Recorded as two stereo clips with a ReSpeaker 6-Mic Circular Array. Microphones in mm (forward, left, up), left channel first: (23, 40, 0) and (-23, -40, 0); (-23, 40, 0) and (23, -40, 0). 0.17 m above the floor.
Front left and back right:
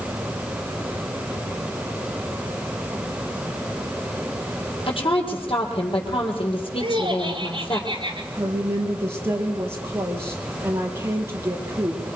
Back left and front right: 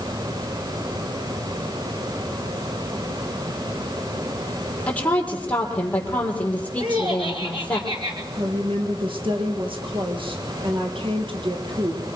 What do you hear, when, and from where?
4.9 s a woman speaking: 45° left, 6 m
6.8 s laughter: 90° right, 4 m
8.3 s a woman speaking: 55° right, 4.5 m